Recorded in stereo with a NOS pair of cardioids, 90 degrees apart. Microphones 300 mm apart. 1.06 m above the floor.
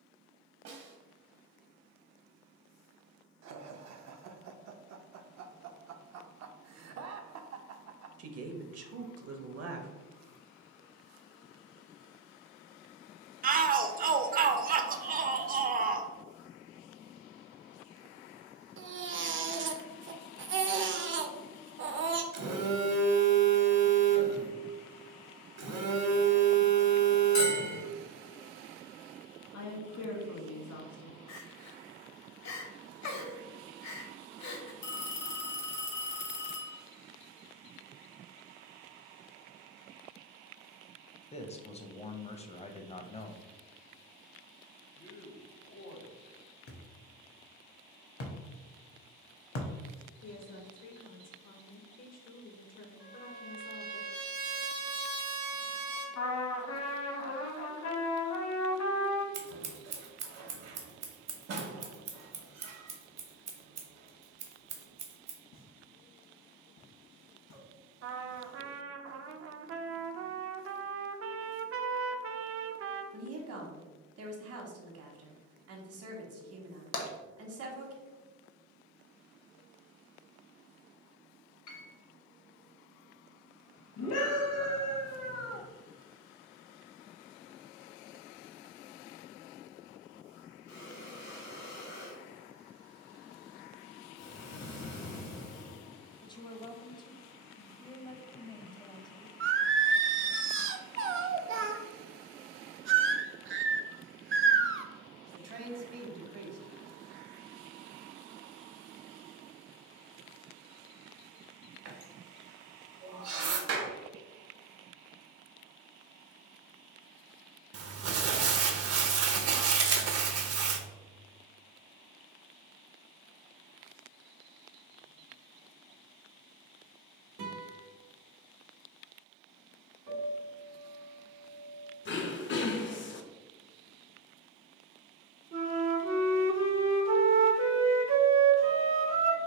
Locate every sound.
0.7 s a snare drum: 65° right, 1.3 m
3.4 s laughter: 65° right, 0.7 m
8.2 s a woman speaking: 55° right, 0.8 m
13.4 s a shout: 30° right, 0.5 m
18.8 s a baby crying: 40° right, 0.6 m
22.3 s a phone buzzing: 60° right, 1.1 m
27.4 s a bell: 65° left, 1.3 m
29.5 s a woman speaking: 65° left, 1.3 m
31.3 s crying: 60° left, 1.0 m
34.8 s a phone ringing: 55° left, 1.1 m
41.3 s a man speaking: 20° left, 0.6 m
45.0 s a man speaking: 65° left, 1.2 m
46.7 s a thud: 50° left, 0.9 m
50.2 s a woman speaking: 55° left, 0.8 m
53.0 s a trumpet: 70° right, 1.3 m
56.1 s a trumpet: 70° left, 1.3 m
59.3 s scissors: 60° right, 1.0 m
65.5 s a pop: 60° left, 1.2 m
68.0 s a trumpet: 50° right, 0.5 m
73.1 s a woman speaking: 55° right, 1.1 m
76.9 s tapping: 55° left, 0.9 m
81.7 s a piano: 70° left, 1.5 m
84.0 s a scream: 60° left, 1.1 m
90.7 s breathing: 70° left, 1.7 m
96.2 s a woman speaking: 15° left, 0.6 m
99.4 s singing: 45° right, 0.5 m
105.3 s a man speaking: 60° right, 1.1 m
111.8 s a running tap: 70° right, 1.1 m
113.7 s a clap: 50° right, 0.9 m
117.7 s crumpling: 50° right, 0.7 m
119.8 s a camera shutter: 70° right, 1.2 m
127.4 s a guitar: 65° right, 1.1 m
130.1 s a piano: 60° right, 1.3 m
132.1 s throat clearing: 40° left, 0.6 m
135.5 s a flute: 60° right, 0.8 m